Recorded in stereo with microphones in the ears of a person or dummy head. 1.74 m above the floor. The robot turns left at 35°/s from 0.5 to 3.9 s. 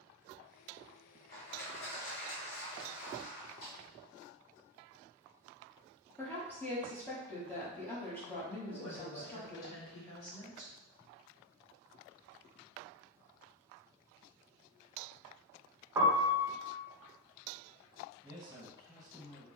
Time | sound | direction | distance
1.3 | crushing | 135° left | 0.9 m
3.6 | a snare drum | 30° left (ahead or behind) | 1.6 m
6.2 | a woman speaking | 15° left (ahead or behind) | 1.1 m
8.7 | a woman speaking | 50° left (ahead or behind) | 0.9 m
15.9 | a piano | 10° right (ahead or behind) | 0.6 m
18.2 | a man speaking | 20° right (ahead or behind) | 1.4 m